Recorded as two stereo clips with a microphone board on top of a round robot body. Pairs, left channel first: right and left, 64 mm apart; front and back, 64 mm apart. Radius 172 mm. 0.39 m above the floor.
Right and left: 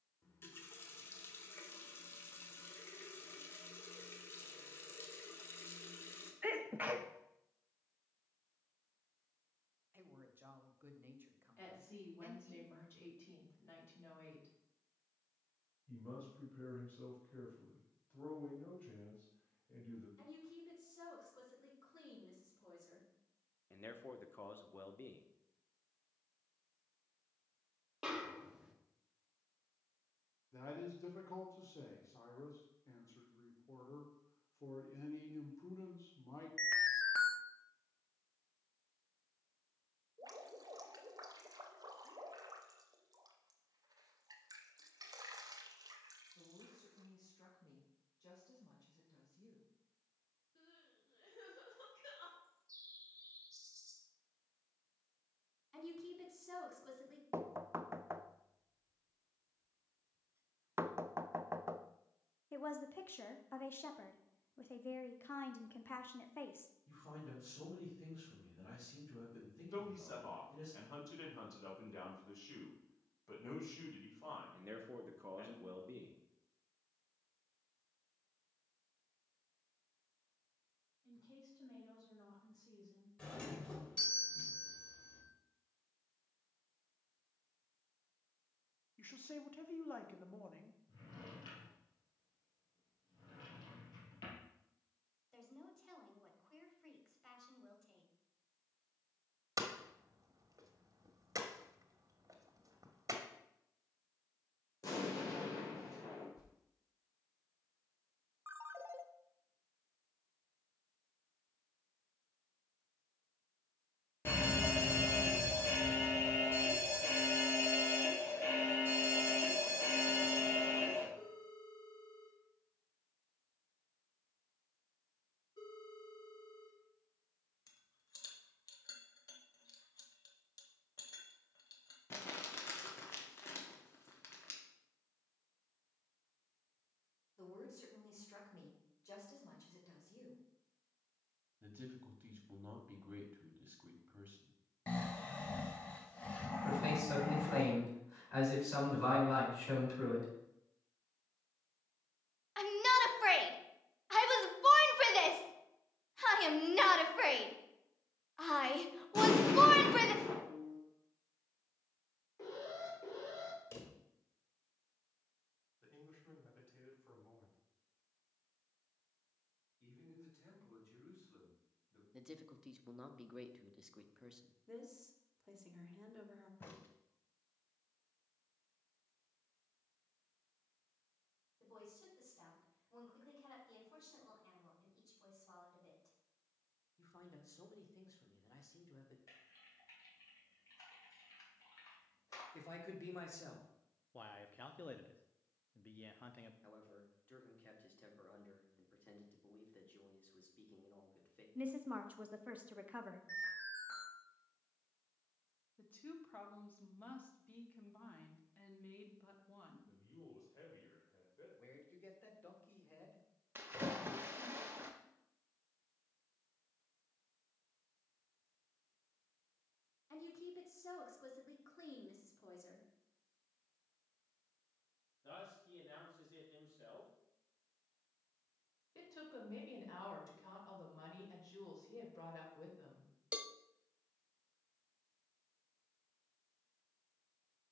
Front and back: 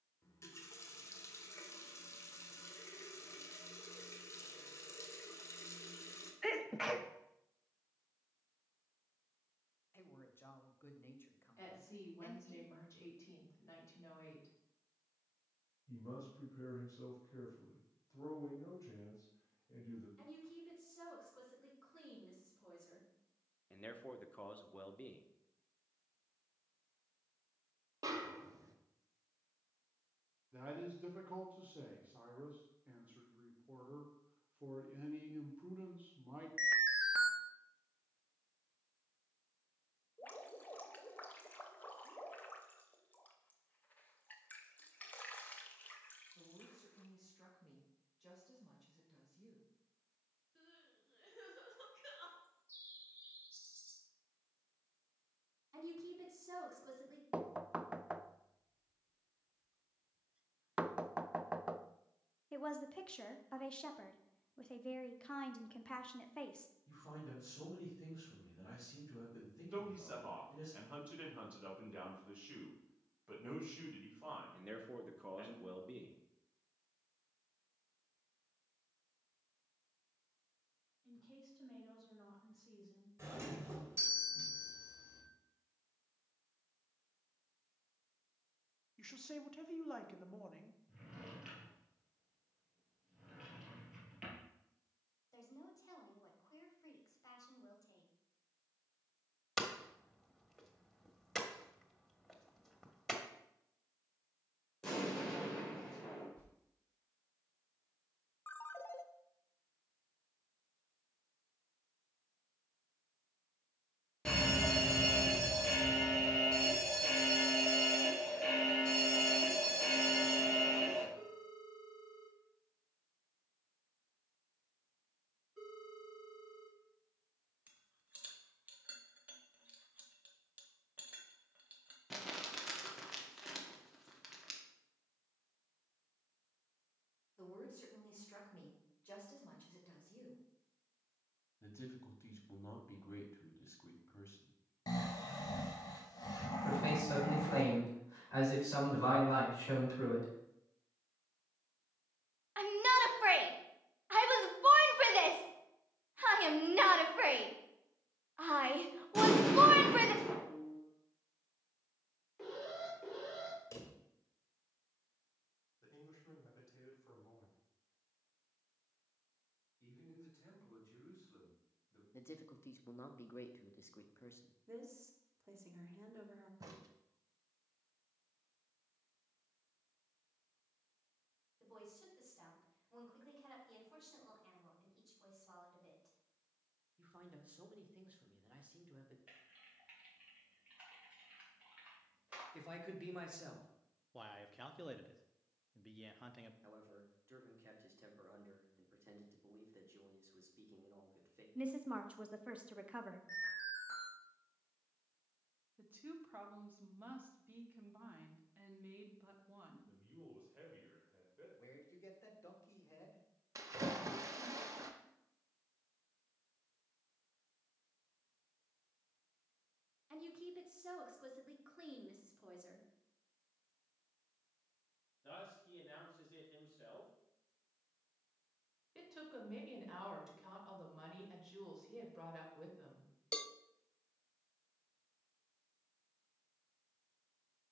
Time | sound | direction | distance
0.2 | a running tap | 40° right | 1.1 m
6.4 | a sneeze | 100° left | 0.8 m
9.9 | a woman speaking | 45° left | 1.2 m
11.6 | a woman speaking | 40° right | 3 m
15.9 | a man speaking | 30° right | 3 m
20.2 | a woman speaking | 75° right | 4.5 m
23.7 | a man speaking | 55° right | 0.9 m
28.0 | a snare drum | 170° left | 1.1 m
30.5 | a man speaking | 115° right | 1.6 m
36.6 | an alarm | 150° right | 1.4 m
40.2 | dripping | 65° left | 0.5 m
46.4 | a woman speaking | 90° right | 2 m
50.5 | crying | 95° right | 2.5 m
52.4 | a bird | 125° left | 1.0 m
55.7 | a woman speaking | 175° right | 1.9 m
57.3 | knocking | 115° left | 0.5 m
62.5 | a woman speaking | 65° right | 0.9 m
66.9 | a man speaking | 50° right | 3.5 m
69.7 | a man speaking | 110° right | 3 m
74.5 | a man speaking | 115° left | 0.9 m
81.0 | a woman speaking | 90° right | 2.5 m
83.2 | a doorbell | 155° right | 2.5 m
89.0 | a woman speaking | 70° right | 1.2 m
90.9 | a drawer | 100° right | 3 m
95.3 | a woman speaking | 10° right | 2 m
99.6 | hammering | 85° left | 1.3 m
104.8 | an explosion | 80° right | 3 m
106.4 | a whoosh | 70° right | 1.7 m
108.5 | a ringtone | 45° left | 0.7 m
114.2 | a fire alarm | 75° right | 2.5 m
121.2 | a phone ringing | 95° right | 3.5 m
127.7 | a rattle | 115° right | 1.1 m
132.1 | crumpling | 95° right | 1.7 m
137.4 | a woman speaking | 65° right | 3 m
141.6 | a man speaking | 30° left | 1.4 m
144.9 | snoring | 20° right | 0.7 m
146.6 | a man speaking | 45° right | 4 m
152.6 | a shout | 175° right | 1.1 m
159.1 | an explosion | 90° right | 3 m
160.5 | a piano | 75° right | 4 m
162.4 | an alarm | 85° right | 3 m
163.7 | a drawer | 45° right | 1.3 m
165.8 | a man speaking | 30° right | 2.5 m
169.8 | a man speaking | 50° right | 3.5 m
172.1 | a man speaking | 10° left | 0.9 m
174.7 | a woman speaking | 170° left | 1.6 m
176.6 | a crack | 150° right | 0.7 m
181.6 | a woman speaking | 85° right | 4.5 m
187.0 | a man speaking | 115° right | 1.5 m
189.3 | typing on a keyboard | 110° right | 2.5 m
192.5 | a man speaking | 110° right | 1.9 m
194.1 | a man speaking | 90° right | 0.8 m
196.6 | a man speaking | 145° right | 1.7 m
201.6 | a woman speaking | 130° left | 1.0 m
203.3 | an alarm | 45° right | 2.5 m
205.8 | a woman speaking | 135° right | 1.6 m
209.9 | a man speaking | 115° right | 2.5 m
211.6 | a man speaking | 35° right | 1.7 m
213.6 | a splash | 145° left | 0.9 m
220.1 | a woman speaking | 110° right | 1.8 m
225.2 | a man speaking | 70° right | 4.5 m
228.9 | a woman speaking | 95° right | 3 m
233.3 | a cowbell | 50° left | 0.7 m